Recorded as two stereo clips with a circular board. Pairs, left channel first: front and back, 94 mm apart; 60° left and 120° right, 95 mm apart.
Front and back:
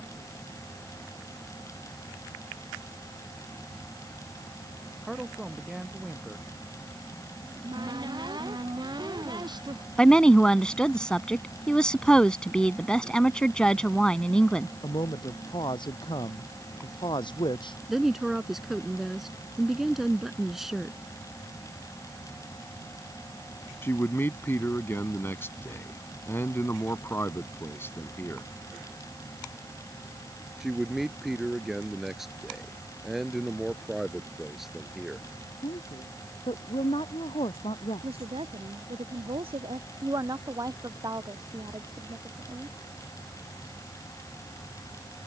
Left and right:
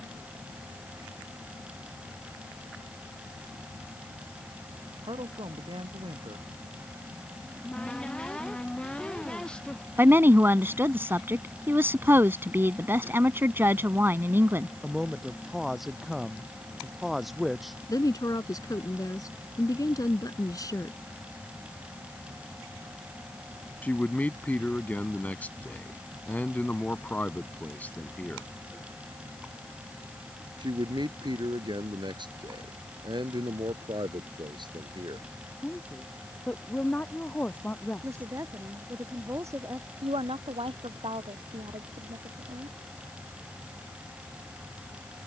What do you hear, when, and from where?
5.0 s a man speaking: 95° right
7.4 s a cupboard door: 140° left
10.0 s a woman speaking: 75° right
14.8 s a man speaking: 30° right
17.9 s a woman speaking: 95° left
23.8 s a man speaking: 10° left
30.6 s a man speaking: 95° right
35.6 s a woman speaking: 15° right
38.0 s a woman speaking: straight behind
40.0 s a woman speaking: 135° right